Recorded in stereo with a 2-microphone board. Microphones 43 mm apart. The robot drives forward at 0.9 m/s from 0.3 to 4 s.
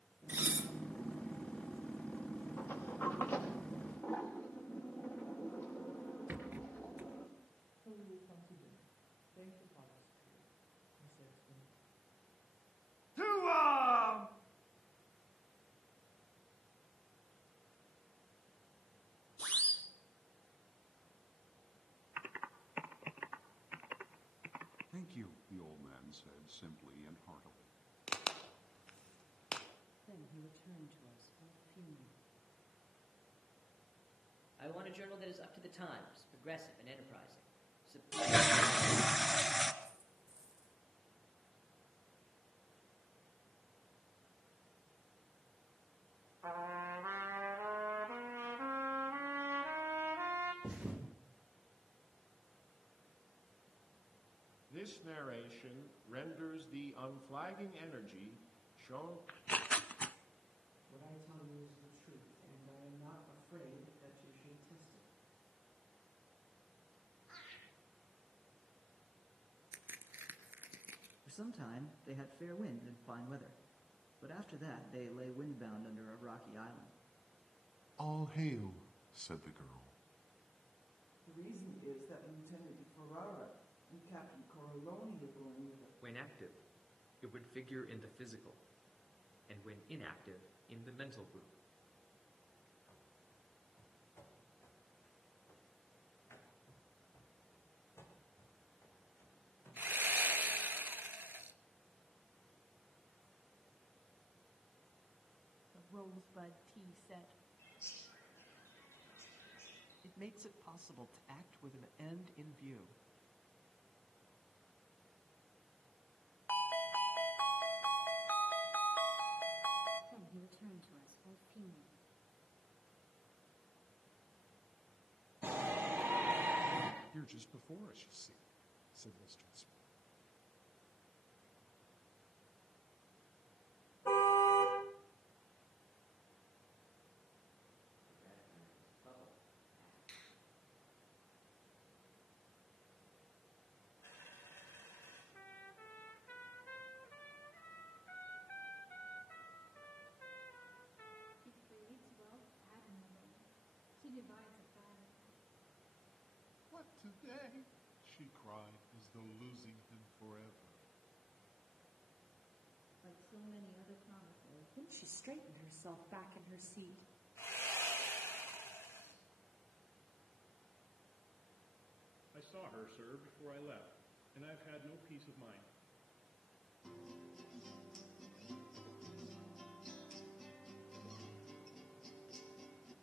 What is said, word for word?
Thank you, the old man said simply and heartily. Then he returned to us all fuming. I want a journal that is up to the times, progressive and enterprising. This narration renders the unflagging energy shown. What I tell you is the truth, and I am not afraid that you should test it. For some time, they had fair wind and fine weather, but after that they lay windbound under a rocky island. All hail, said the girl. The reason is that Lieutenant Ferrara and Captain Corleone are going with it. When active, it would figure in the physical, and when inactive, in the mental group. The rosebud tea set. It makes it possible to act with an end in view. He returned to us all fuming. You're just before us, you see, said Mister Smith. What today? She cried as though losing him forever. Like so many other promises. Then she straightened herself back in her seat. I saw her, sir, before I left, and I've had no peace of mind.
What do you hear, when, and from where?
0.3 s dishes clattering: 50° right (ahead or behind), 1.9 m; by 0.7 s 45° right (ahead or behind), 2 m
2.6 s a sliding door: 55° left (ahead or behind), 4.5 m; by 7.3 s 45° left (ahead or behind), 5.5 m
6.3 s a rattle: 50° right (ahead or behind), 3 m
7.8 s a woman speaking: 55° left (ahead or behind), 6 m
13.2 s a shout: 35° left (ahead or behind), 2.0 m
19.4 s a siren: 35° left (ahead or behind), 2.5 m
22.2 s typing on a keyboard: 40° right (ahead or behind), 0.7 m
24.9 s a man speaking: 15° right (ahead or behind), 1.3 m
28.1 s a crack: 20° left (ahead or behind), 1.4 m
30.1 s a woman speaking: 35° left (ahead or behind), 3.5 m
34.6 s a man speaking: 5° left (ahead or behind), 4 m
38.1 s a toilet flushing: 5° right (ahead or behind), 1.5 m
39.8 s a dropped coin: 15° right (ahead or behind), 4 m
46.4 s a trumpet: 75° right (ahead or behind), 3 m
50.6 s a thud: 30° right (ahead or behind), 5 m
54.7 s a man speaking: 5° right (ahead or behind), 1.9 m
59.3 s tearing paper: 35° left (ahead or behind), 0.6 m
60.9 s a man speaking: 25° right (ahead or behind), 10 m
67.3 s laughter: 20° left (ahead or behind), 9.5 m
69.7 s a crack: 50° right (ahead or behind), 1.8 m
71.3 s a man speaking: 15° right (ahead or behind), 1.9 m
78.0 s a man speaking: 20° left (ahead or behind), 1.3 m
81.3 s a woman speaking: 80° left, 8 m
86.0 s a man speaking: centre (ahead or behind), 2.5 m
92.9 s running footsteps: 80° left, 6 m; by 100.7 s 65° left (ahead or behind), 9.5 m
99.8 s sawing: 50° right (ahead or behind), 1.1 m
105.7 s a woman speaking: 5° right (ahead or behind), 1.2 m
107.6 s a bird: 75° left (ahead or behind), 8.5 m
110.0 s a man speaking: 25° right (ahead or behind), 1.2 m
116.5 s a ringtone: 50° left (ahead or behind), 0.9 m
120.1 s a woman speaking: 35° right (ahead or behind), 2.5 m
125.4 s a shout: 45° right (ahead or behind), 3 m
127.1 s a man speaking: 10° left (ahead or behind), 1.2 m
134.1 s a car horn: 80° left, 7.5 m
138.1 s a man speaking: 35° left (ahead or behind), 8 m
140.1 s a finger snap: 20° left (ahead or behind), 2 m
144.0 s a dropped coin: 85° left, 9 m
145.3 s a trumpet: 45° left (ahead or behind), 1.8 m
151.4 s a woman speaking: 20° left (ahead or behind), 4.5 m
156.7 s a man speaking: 25° left (ahead or behind), 1.7 m
163.0 s a woman speaking: 30° left (ahead or behind), 2 m
164.8 s a woman speaking: 65° right (ahead or behind), 2.5 m
167.4 s sawing: 80° left, 7 m
172.3 s a man speaking: 30° right (ahead or behind), 2.5 m
176.8 s a guitar: 15° left (ahead or behind), 4.5 m